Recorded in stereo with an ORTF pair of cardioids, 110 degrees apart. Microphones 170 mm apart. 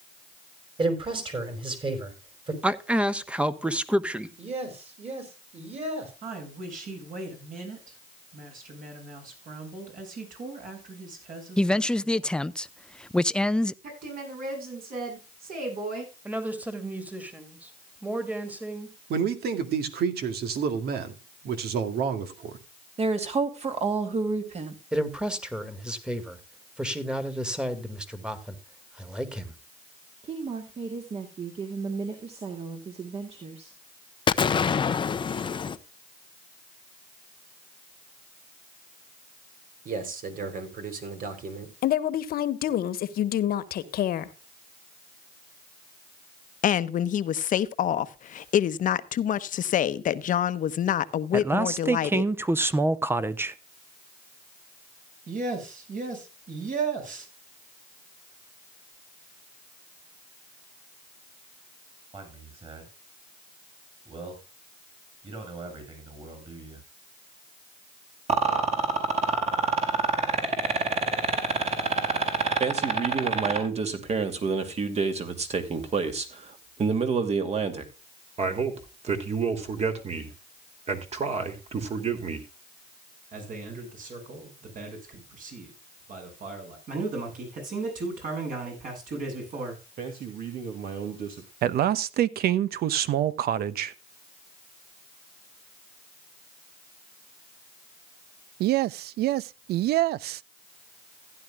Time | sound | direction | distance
0.8 | a man speaking | 30° right | 4.5 m
2.6 | a man speaking | 5° right | 1.1 m
4.4 | a man speaking | 35° right | 7 m
6.2 | a woman speaking | 50° right | 7 m
11.6 | a man speaking | 5° left | 0.6 m
13.8 | a woman speaking | 60° right | 9.5 m
16.2 | a woman speaking | 10° right | 2.5 m
19.1 | a man speaking | 65° right | 2 m
23.0 | a woman speaking | 40° right | 2.5 m
24.9 | a man speaking | 5° right | 2 m
30.2 | a woman speaking | 35° right | 2 m
34.3 | an explosion | 30° left | 0.7 m
39.9 | a man speaking | 55° right | 3.5 m
41.8 | a woman speaking | 60° left | 1.3 m
46.6 | a woman speaking | 50° left | 0.9 m
51.3 | a man speaking | 15° right | 0.8 m
55.3 | a man speaking | 50° right | 5.5 m
62.1 | a man speaking | 30° right | 7.5 m
68.3 | a rattle | 40° right | 5 m
72.6 | a man speaking | 40° right | 2.5 m
78.4 | a man speaking | 40° right | 3 m
83.3 | a man speaking | 50° right | 5.5 m
86.9 | a man speaking | 55° right | 9.5 m
90.0 | a man speaking | 60° right | 2.5 m
91.6 | a man speaking | 65° right | 1.0 m
98.6 | a man speaking | 70° right | 0.6 m